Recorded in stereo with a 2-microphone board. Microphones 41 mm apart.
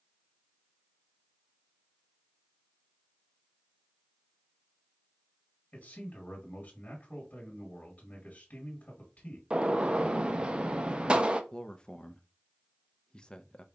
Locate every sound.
5.7 s a man speaking: 35° left (ahead or behind), 1.8 m
9.5 s a gunshot: 25° right (ahead or behind), 0.5 m
11.5 s a man speaking: 25° left (ahead or behind), 0.6 m